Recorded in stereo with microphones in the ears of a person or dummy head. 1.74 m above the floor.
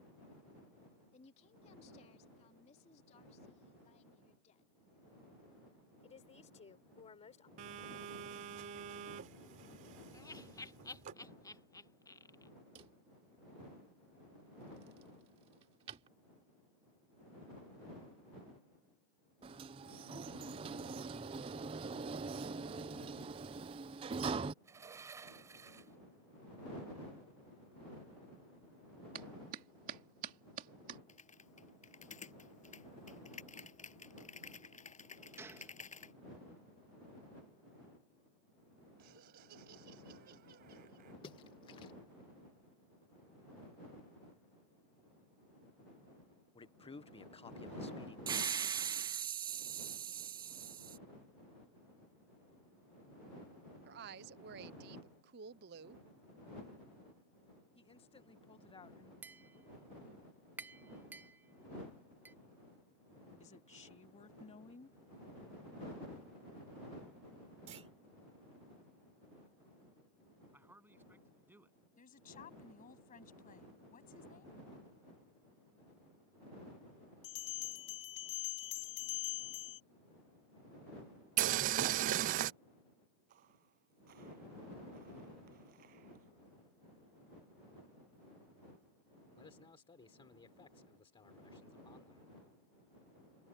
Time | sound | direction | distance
1.1 | a woman speaking | 35° left (ahead or behind) | ?
6.0 | a woman speaking | 35° left (ahead or behind) | ?
7.6 | a phone buzzing | 50° right (ahead or behind) | ?
10.1 | laughter | 20° left (ahead or behind) | ?
12.8 | a drawer | 35° right (ahead or behind) | ?
19.4 | a sliding door | 35° right (ahead or behind) | ?
24.6 | a sliding door | 20° right (ahead or behind) | ?
29.1 | a clap | 50° right (ahead or behind) | ?
31.1 | typing on a keyboard | 40° left (ahead or behind) | ?
35.4 | a gunshot | 20° right (ahead or behind) | ?
39.0 | laughter | 60° right (ahead or behind) | ?
41.2 | a splash | 30° left (ahead or behind) | ?
46.5 | a man speaking | 30° left (ahead or behind) | ?
48.3 | a hiss | 25° right (ahead or behind) | ?
53.9 | a woman speaking | 60° right (ahead or behind) | ?
57.8 | a woman speaking | 30° left (ahead or behind) | ?
59.2 | tapping | 10° right (ahead or behind) | ?
63.4 | a woman speaking | 35° left (ahead or behind) | ?
67.7 | a clunk | 40° right (ahead or behind) | ?
70.5 | a man speaking | 15° right (ahead or behind) | ?
72.0 | a woman speaking | 45° left (ahead or behind) | ?
77.2 | a bell | 60° left (ahead or behind) | ?
81.4 | boiling | 55° right (ahead or behind) | ?
83.3 | footsteps | 50° right (ahead or behind) | ?
89.4 | a man speaking | 25° left (ahead or behind) | ?